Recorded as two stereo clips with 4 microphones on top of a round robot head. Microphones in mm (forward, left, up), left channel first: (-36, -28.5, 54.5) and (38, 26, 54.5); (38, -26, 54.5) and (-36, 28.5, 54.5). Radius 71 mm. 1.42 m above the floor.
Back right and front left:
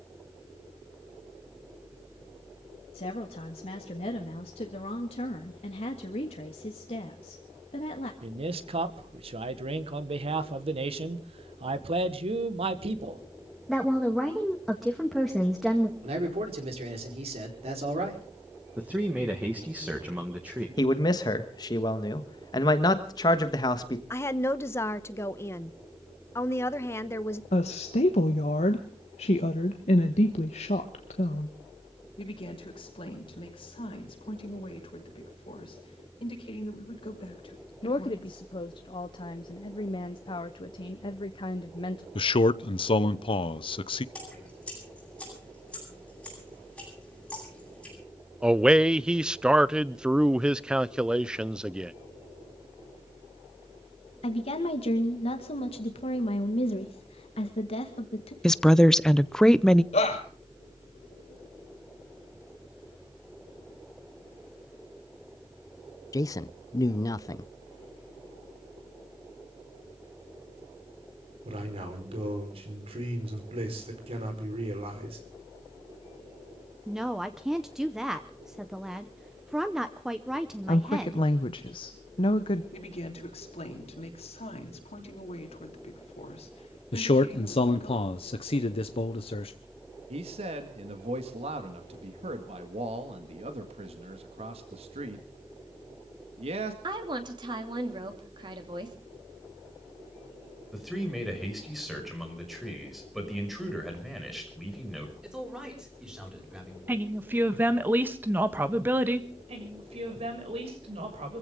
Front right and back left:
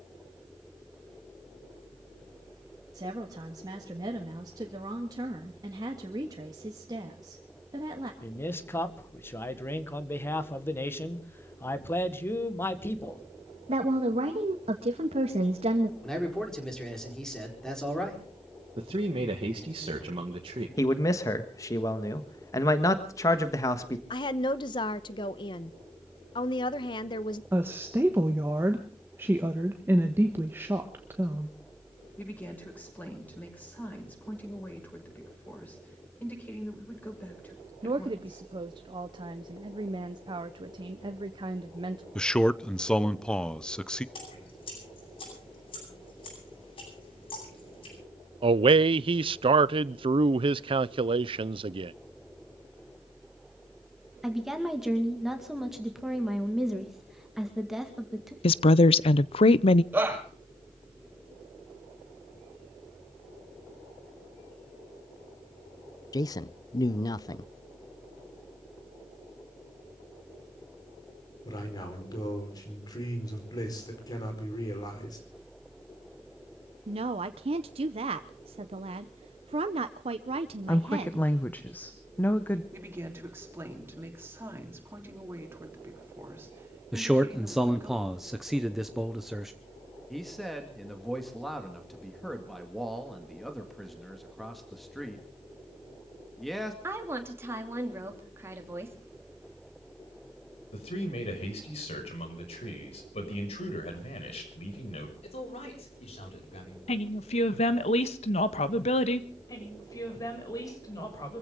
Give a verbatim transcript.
Several times Master Meadow Mouse took the wrong turn and had to retrace his steps. But at last, in this cup, which I drink on behalf of the nation, I pledge you, my people, that while the writing of different persons done with... When I reported to Mister Innocent, he said, that's all right. The three made a hasty search among the trees. He would miss her, she well knew, and might not charge of the house be... I had no desire to go in. On the other hand, there was... A stable yard, she uttered in a deeply shocked tone. We began to explain, to make signs pointing away toward the big forest, indicating that we would go back to it. Nor could it be supposed at all times in every man's power to attain every kind of mental... A short and sullen pause succeed... Away he started through his calculations again. I began my journey not so much deploring my own miseries as the death of the two... His brothers and a great many... Ah! Jason knew nothing. But I now indulge in dreams of bliss that cannot be realized. No, I can't do that, said the lad, for I'm not quite right in my I'm head. I'm quick at languages. No good... He began to explain, to make signs pointing away toward the big forest. A short and sullen pause succeeded this bold assertion. He said, in a voice loud enough to be heard by Wall and the other prisoners across the street, Yes. I want to tie one rope, cried a voice. The three made a hasty search among the trees, but the intruder had vanished, leaving no... It's all right, he shouted, grabbing... Hanging a few of them, at least, in all probability. Hanging a few of them, at least, in all probability.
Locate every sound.
2.9 s a woman speaking: 165° right, 1.7 m
8.2 s a man speaking: 30° left, 1.6 m
13.7 s a woman speaking: 125° left, 1.8 m
16.0 s a man speaking: 50° left, 4.5 m
18.8 s a man speaking: 110° left, 1.8 m
20.8 s a man speaking: 95° right, 1.3 m
24.1 s a woman speaking: 80° right, 0.9 m
27.5 s a woman speaking: 145° right, 1.2 m
32.2 s a woman speaking: 110° right, 6 m
37.8 s a woman speaking: straight behind, 0.8 m
42.1 s a man speaking: 115° right, 0.8 m
44.1 s dripping: 65° right, 9.5 m
48.4 s a man speaking: 120° left, 0.6 m
54.2 s a woman speaking: 130° right, 2 m
58.4 s a woman speaking: 60° right, 0.6 m
59.9 s a shout: 140° right, 6 m
66.1 s a man speaking: 90° right, 0.6 m
71.5 s a man speaking: 15° left, 4.5 m
76.9 s a woman speaking: 120° left, 0.8 m
80.7 s a woman speaking: 110° right, 0.8 m
82.7 s a woman speaking: 150° right, 3.5 m
86.9 s a man speaking: 130° right, 0.9 m
90.1 s a man speaking: 55° left, 2.0 m
96.8 s a woman speaking: 80° left, 3 m
100.7 s a man speaking: 50° right, 6 m
105.2 s a man speaking: 45° right, 5.5 m
106.9 s a woman speaking: 35° right, 1.4 m
109.5 s a woman speaking: 20° left, 6.5 m